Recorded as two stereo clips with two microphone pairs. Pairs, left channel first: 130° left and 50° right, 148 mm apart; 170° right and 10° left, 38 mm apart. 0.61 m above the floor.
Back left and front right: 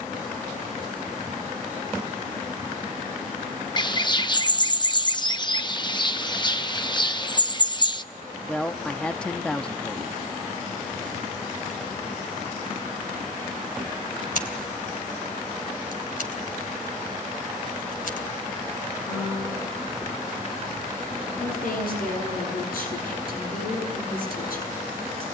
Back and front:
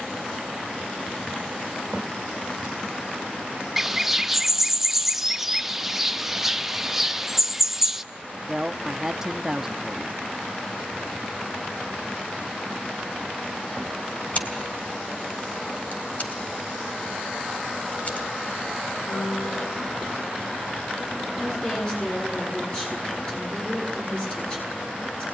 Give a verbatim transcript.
Well, I had ten thousand for you. These names are all that reach out to you in his teaching.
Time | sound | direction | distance
3.8 | a bird | 90° left | 0.6 m
8.5 | a woman speaking | 55° left | 0.5 m
14.3 | scissors | 145° left | 3 m
19.1 | a piano | straight behind | 7 m
21.4 | a woman speaking | 130° left | 9 m